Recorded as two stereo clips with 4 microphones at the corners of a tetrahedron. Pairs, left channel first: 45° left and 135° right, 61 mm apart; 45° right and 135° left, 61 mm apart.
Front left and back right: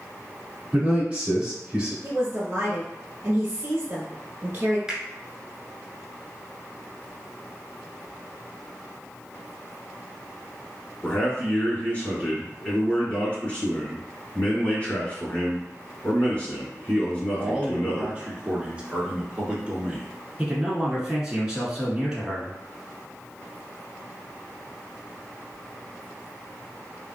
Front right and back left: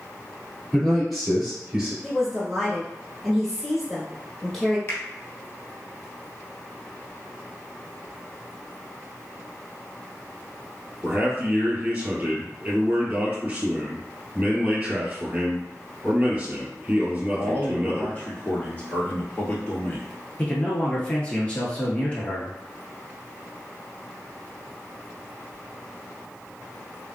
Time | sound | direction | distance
0.7 | a man speaking | 120° right | 1.8 m
2.0 | a woman speaking | 130° right | 1.3 m
4.9 | a finger snap | 60° right | 1.2 m
11.0 | a man speaking | 90° left | 1.9 m
17.4 | a man speaking | 80° right | 1.2 m
20.4 | a man speaking | 75° right | 1.1 m